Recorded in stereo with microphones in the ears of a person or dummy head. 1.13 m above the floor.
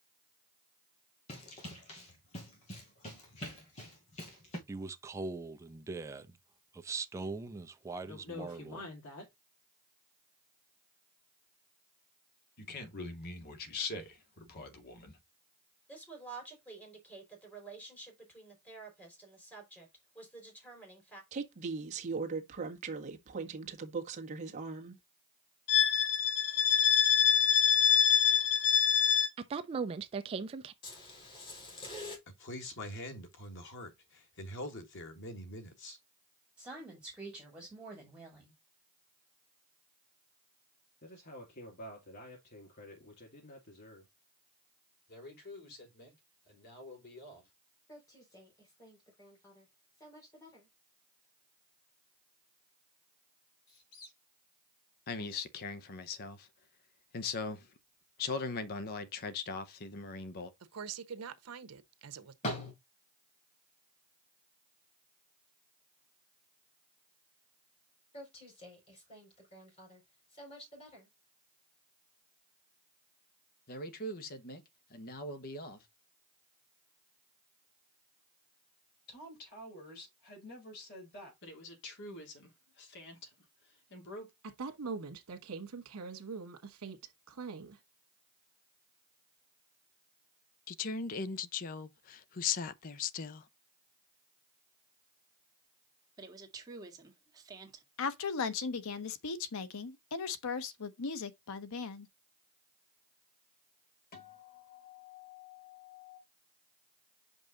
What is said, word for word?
He was cold and dead, of stone as white as marble. I don't know if you mind that. You can't really mean what you say, replied the woman. This would logically indicate that the relationship between the therapist and the subject was the determining factor. Take these, he ordered peremptorily, pointing to the books under his arm. At that moment, there came from... I placed my hand upon the heart and held it there many minutes. Simon Screecher was more than willing. That is how it came about that I obtained credit which I did not deserve. Very true, said Mick, and now we'll be off. Prove Tuesday, exclaimed the grandfather. So much the better. I'm used to caring for myself, and so, shouldering my bundle, I trudged off through the marine bolt. Of course, he could not find it, as it was... Prove Tuesday, exclaimed the grandfather. So much the better. Very true, said Mick, and now we'll be off. Tom Towers had never said that. But it was a truism, a phantom, and broke... At that moment, there came from Kara's room a faint clang. She turned in to Job, who sat there still. But it was a truism, a phantom. After luncheon began the speech-making, interspersed with music by the band.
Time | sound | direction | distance
1.3 | running footsteps | 35° left (ahead or behind) | 3 m
4.7 | a man speaking | 15° right (ahead or behind) | 0.9 m
8.0 | a woman speaking | 75° left (ahead or behind) | 2.5 m
12.6 | a man speaking | 55° left (ahead or behind) | 2 m
15.9 | a woman speaking | 10° left (ahead or behind) | 4.5 m
21.3 | a woman speaking | 40° right (ahead or behind) | 1.5 m
25.7 | a violin | 55° left (ahead or behind) | 4.5 m
29.4 | a woman speaking | 35° right (ahead or behind) | 0.7 m
30.8 | a zipper | 25° left (ahead or behind) | 4 m
32.3 | a man speaking | 65° left (ahead or behind) | 1.7 m
36.6 | a woman speaking | 10° right (ahead or behind) | 3 m
41.0 | a man speaking | 50° left (ahead or behind) | 2.5 m
45.1 | a man speaking | 55° left (ahead or behind) | 5.5 m
47.9 | a woman speaking | 20° left (ahead or behind) | 3.5 m
53.7 | a squeak | 50° left (ahead or behind) | 5.5 m
55.1 | a man speaking | 50° left (ahead or behind) | 0.8 m
60.6 | a woman speaking | 80° right | 1.1 m
62.4 | a thud | 35° left (ahead or behind) | 4 m
68.1 | a woman speaking | 35° left (ahead or behind) | 5 m
73.7 | a man speaking | 50° left (ahead or behind) | 1.5 m
79.1 | a woman speaking | 55° left (ahead or behind) | 4.5 m
81.4 | a woman speaking | 60° left (ahead or behind) | 3 m
84.4 | a woman speaking | 80° right | 1.4 m
90.7 | a woman speaking | 45° left (ahead or behind) | 0.7 m
96.2 | a woman speaking | 20° right (ahead or behind) | 2 m
98.0 | a woman speaking | 75° left (ahead or behind) | 0.9 m
104.1 | a guitar | 55° left (ahead or behind) | 1.7 m